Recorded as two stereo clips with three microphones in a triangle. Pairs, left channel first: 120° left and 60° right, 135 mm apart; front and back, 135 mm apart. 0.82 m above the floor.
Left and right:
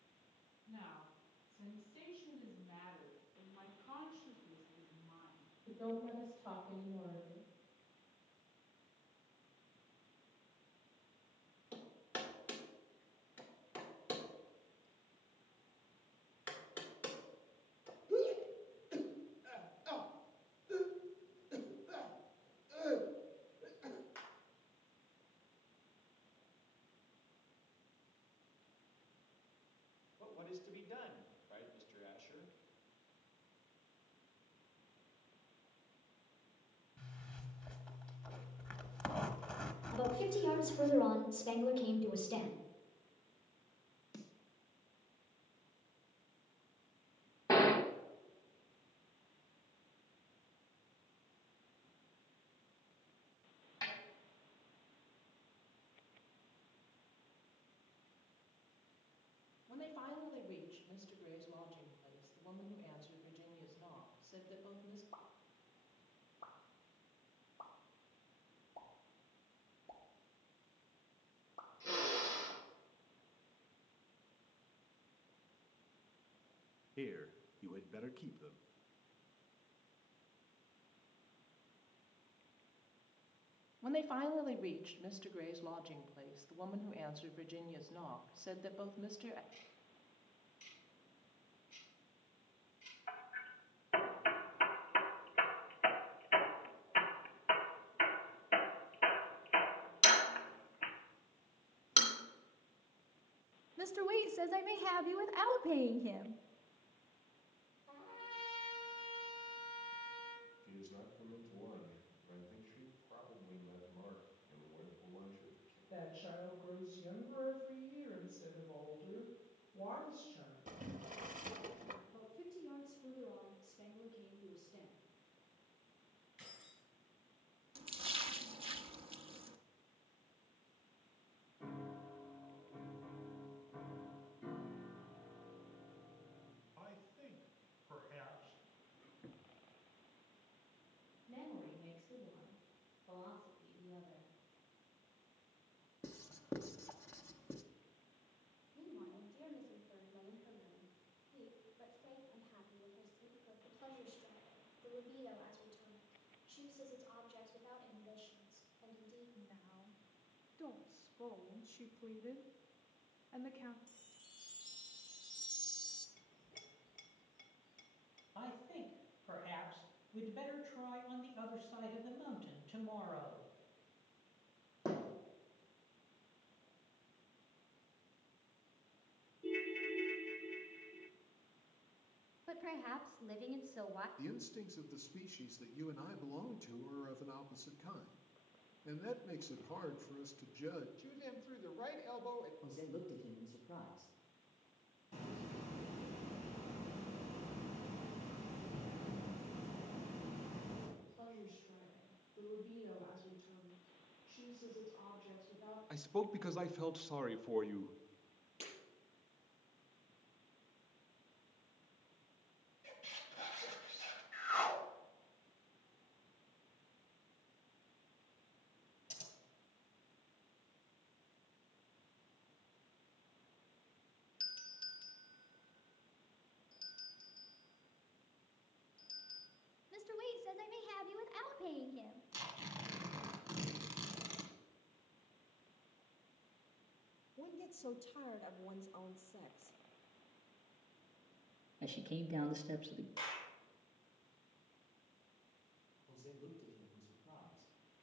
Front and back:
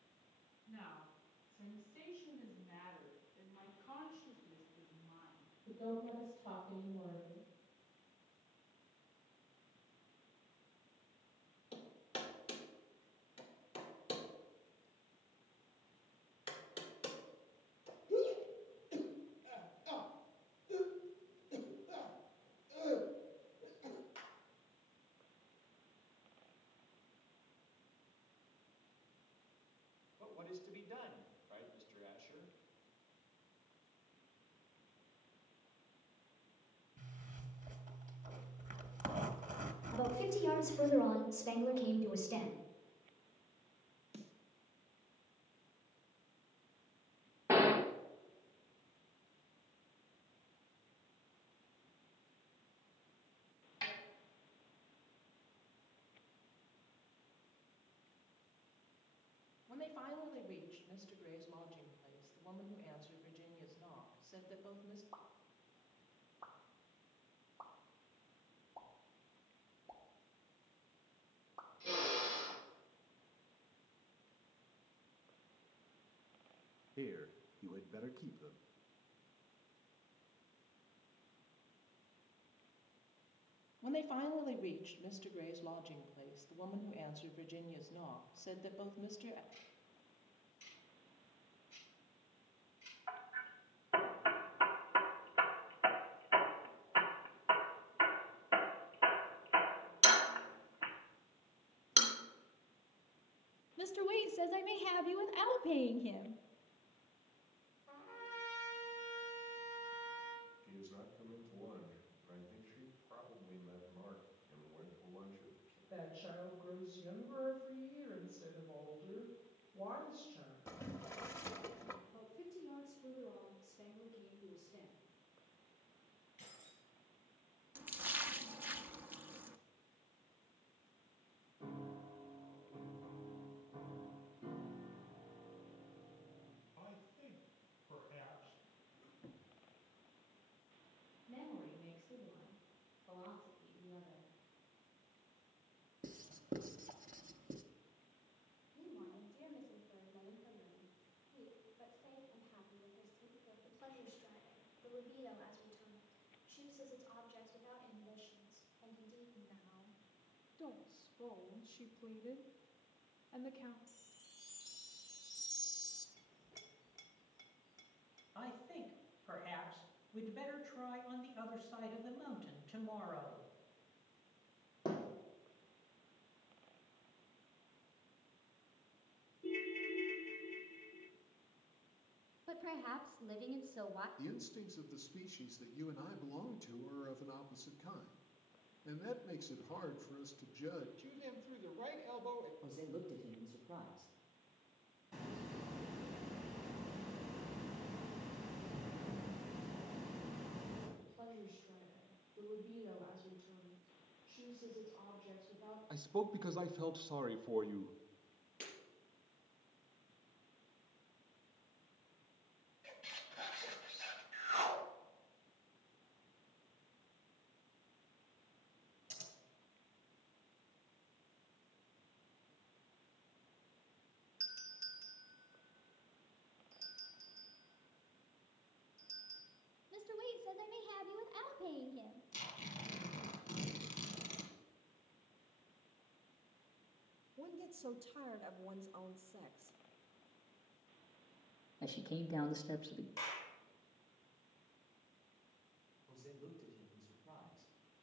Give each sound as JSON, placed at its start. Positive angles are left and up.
{"t": 0.7, "sound": "a woman speaking", "azimuth_deg": 80, "distance_m": 4.5}
{"t": 5.7, "sound": "a woman speaking", "azimuth_deg": 40, "distance_m": 4.0}
{"t": 11.7, "sound": "hammering", "azimuth_deg": 45, "distance_m": 2.0}
{"t": 18.1, "sound": "a shout", "azimuth_deg": 25, "distance_m": 3.0}
{"t": 24.1, "sound": "a clap", "azimuth_deg": 45, "distance_m": 4.5}
{"t": 30.2, "sound": "a man speaking", "azimuth_deg": 145, "distance_m": 2.0}
{"t": 37.0, "sound": "a zipper", "azimuth_deg": -160, "distance_m": 1.0}
{"t": 39.9, "sound": "a woman speaking", "azimuth_deg": 70, "distance_m": 3.0}
{"t": 44.1, "sound": "a snare drum", "azimuth_deg": 175, "distance_m": 0.8}
{"t": 47.5, "sound": "a gunshot", "azimuth_deg": 140, "distance_m": 0.8}
{"t": 53.8, "sound": "a snare drum", "azimuth_deg": 60, "distance_m": 5.0}
{"t": 59.7, "sound": "a woman speaking", "azimuth_deg": 80, "distance_m": 2.5}
{"t": 65.1, "sound": "a pop", "azimuth_deg": 120, "distance_m": 1.6}
{"t": 71.8, "sound": "a drill", "azimuth_deg": 50, "distance_m": 5.5}
{"t": 77.0, "sound": "a man speaking", "azimuth_deg": -150, "distance_m": 0.6}
{"t": 83.8, "sound": "a woman speaking", "azimuth_deg": 20, "distance_m": 1.0}
{"t": 89.5, "sound": "ticking", "azimuth_deg": 110, "distance_m": 5.0}
{"t": 93.1, "sound": "hammering", "azimuth_deg": 125, "distance_m": 1.2}
{"t": 100.0, "sound": "a bell", "azimuth_deg": 150, "distance_m": 2.5}
{"t": 103.8, "sound": "a woman speaking", "azimuth_deg": 5, "distance_m": 0.6}
{"t": 107.9, "sound": "a trumpet", "azimuth_deg": 70, "distance_m": 3.0}
{"t": 110.6, "sound": "a man speaking", "azimuth_deg": 105, "distance_m": 3.0}
{"t": 115.9, "sound": "a woman speaking", "azimuth_deg": 105, "distance_m": 3.0}
{"t": 120.7, "sound": "boiling", "azimuth_deg": -70, "distance_m": 0.8}
{"t": 122.1, "sound": "a woman speaking", "azimuth_deg": 60, "distance_m": 2.5}
{"t": 126.4, "sound": "keys jangling", "azimuth_deg": 30, "distance_m": 4.5}
{"t": 127.8, "sound": "a splash", "azimuth_deg": -105, "distance_m": 0.5}
{"t": 131.6, "sound": "a piano", "azimuth_deg": -160, "distance_m": 1.0}
{"t": 136.8, "sound": "a man speaking", "azimuth_deg": 30, "distance_m": 2.5}
{"t": 138.9, "sound": "a squeak", "azimuth_deg": 45, "distance_m": 1.0}
{"t": 141.3, "sound": "a woman speaking", "azimuth_deg": 80, "distance_m": 4.0}
{"t": 146.0, "sound": "writing", "azimuth_deg": -170, "distance_m": 0.6}
{"t": 148.8, "sound": "a woman speaking", "azimuth_deg": 60, "distance_m": 3.5}
{"t": 153.6, "sound": "a woman speaking", "azimuth_deg": 75, "distance_m": 2.5}
{"t": 159.3, "sound": "a woman speaking", "azimuth_deg": 50, "distance_m": 1.3}
{"t": 163.9, "sound": "a chime", "azimuth_deg": 60, "distance_m": 0.7}
{"t": 166.2, "sound": "a clink", "azimuth_deg": 120, "distance_m": 1.3}
{"t": 168.3, "sound": "a man speaking", "azimuth_deg": 90, "distance_m": 4.5}
{"t": 174.8, "sound": "a thud", "azimuth_deg": 55, "distance_m": 3.0}
{"t": 179.4, "sound": "a ringtone", "azimuth_deg": 25, "distance_m": 0.7}
{"t": 182.5, "sound": "a woman speaking", "azimuth_deg": -135, "distance_m": 1.1}
{"t": 184.2, "sound": "a man speaking", "azimuth_deg": 55, "distance_m": 1.0}
{"t": 191.0, "sound": "a woman speaking", "azimuth_deg": 170, "distance_m": 1.1}
{"t": 192.6, "sound": "a man speaking", "azimuth_deg": 125, "distance_m": 1.3}
{"t": 195.1, "sound": "a hiss", "azimuth_deg": 95, "distance_m": 3.0}
{"t": 201.0, "sound": "a woman speaking", "azimuth_deg": 130, "distance_m": 2.0}
{"t": 205.9, "sound": "a man speaking", "azimuth_deg": -145, "distance_m": 0.6}
{"t": 208.6, "sound": "breaking glass", "azimuth_deg": 80, "distance_m": 5.0}
{"t": 212.8, "sound": "a squeak", "azimuth_deg": 95, "distance_m": 3.0}
{"t": 214.3, "sound": "a whoosh", "azimuth_deg": -165, "distance_m": 1.1}
{"t": 219.1, "sound": "scissors", "azimuth_deg": 150, "distance_m": 2.0}
{"t": 224.4, "sound": "a doorbell", "azimuth_deg": 125, "distance_m": 1.2}
{"t": 229.9, "sound": "a woman speaking", "azimuth_deg": -150, "distance_m": 0.9}
{"t": 232.3, "sound": "tearing paper", "azimuth_deg": 10, "distance_m": 1.6}
{"t": 237.4, "sound": "a woman speaking", "azimuth_deg": 150, "distance_m": 0.7}
{"t": 241.8, "sound": "a man speaking", "azimuth_deg": -60, "distance_m": 0.9}
{"t": 243.2, "sound": "a clap", "azimuth_deg": 65, "distance_m": 2.0}
{"t": 246.1, "sound": "a man speaking", "azimuth_deg": 85, "distance_m": 3.0}